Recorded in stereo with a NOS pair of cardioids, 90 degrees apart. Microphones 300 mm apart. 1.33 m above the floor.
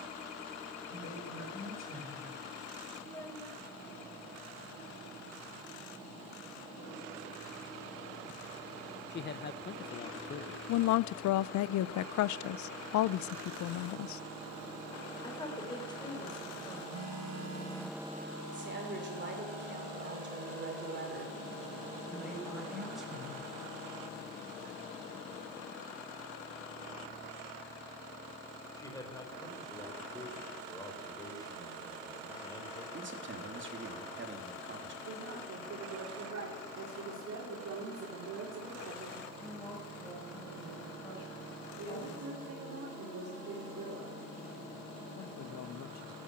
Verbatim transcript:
She had had plentiful opportunity. One longed to throw off that yoke that crushed us, all decent people among us. I thought the big twin was Sandridge lighted the candle out to read the letter, and they weren't answering. She had had plentiful opportunity for observation. In September, Miss Reed had a college.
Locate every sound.
0.9 s a woman speaking: 40° left, 6 m
3.0 s a child speaking: 10° left, 3.5 m
9.1 s a man speaking: 35° left, 0.7 m
10.7 s a woman speaking: 65° left, 0.5 m
15.2 s a woman speaking: 15° left, 5.5 m
16.9 s a phone buzzing: 60° right, 1.2 m
18.5 s a woman speaking: 35° right, 5.5 m
22.1 s a woman speaking: straight ahead, 7.5 m
28.8 s a man speaking: 10° left, 4.5 m
32.9 s a man speaking: 40° right, 3.5 m
35.0 s a woman speaking: 55° right, 4.5 m
39.4 s a woman speaking: 15° left, 7 m
41.8 s a woman speaking: 65° right, 3.5 m
45.1 s a man speaking: 60° left, 1.2 m